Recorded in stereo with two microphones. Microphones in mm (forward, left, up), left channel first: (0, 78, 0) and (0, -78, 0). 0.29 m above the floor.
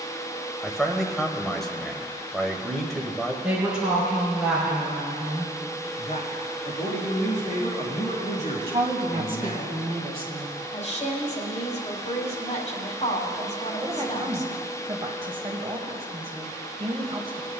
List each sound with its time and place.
0.6 s a man speaking: centre (ahead or behind), 1.1 m
3.4 s a woman speaking: 5° right (ahead or behind), 4 m
6.0 s a man speaking: 50° left (ahead or behind), 4 m
8.7 s a woman speaking: 35° right (ahead or behind), 2 m
10.7 s a woman speaking: 45° left (ahead or behind), 2 m
13.8 s a woman speaking: 35° right (ahead or behind), 1.6 m